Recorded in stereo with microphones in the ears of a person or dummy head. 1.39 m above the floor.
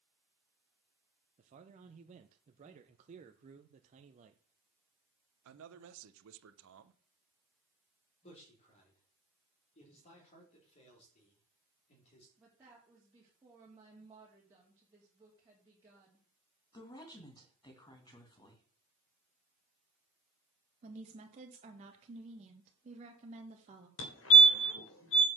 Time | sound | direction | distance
1.4 | a man speaking | 35° right (ahead or behind) | 0.6 m
5.5 | a man speaking | 75° right (ahead or behind) | 1.1 m
8.2 | a man speaking | 35° left (ahead or behind) | 3.5 m
12.4 | a woman speaking | 10° right (ahead or behind) | 2.5 m
16.7 | a woman speaking | 20° left (ahead or behind) | 2.5 m
20.8 | a woman speaking | 30° right (ahead or behind) | 1.3 m
24.0 | a fire alarm | 60° left (ahead or behind) | 2.0 m